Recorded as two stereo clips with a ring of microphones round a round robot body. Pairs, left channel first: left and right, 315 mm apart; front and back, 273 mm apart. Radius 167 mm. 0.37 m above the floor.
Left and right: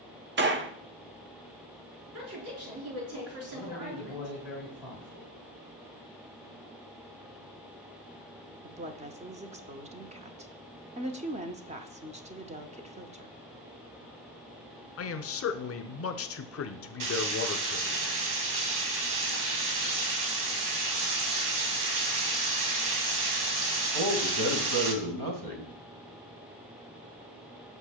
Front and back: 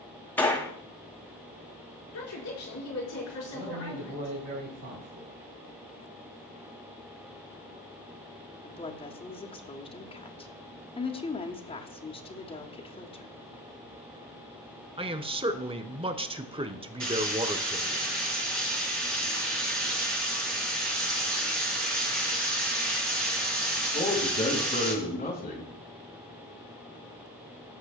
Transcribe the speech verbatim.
Contradiction he would take for simple argument. The boy very thoughtful. Blood vessels exposed and cut, and the two ends fastened to the delicate filter. I am certainly much too pretty to be their water king. Oh, that is better than nothing.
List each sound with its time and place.
0.4 s a gunshot: 80° right, 1.1 m
2.1 s a woman speaking: 45° right, 5.5 m
3.5 s a man speaking: 175° right, 3.5 m
8.6 s a woman speaking: 45° right, 1.0 m
15.0 s a man speaking: 115° left, 1.1 m
17.0 s frying: 115° right, 2 m
23.9 s a man speaking: 70° right, 2.5 m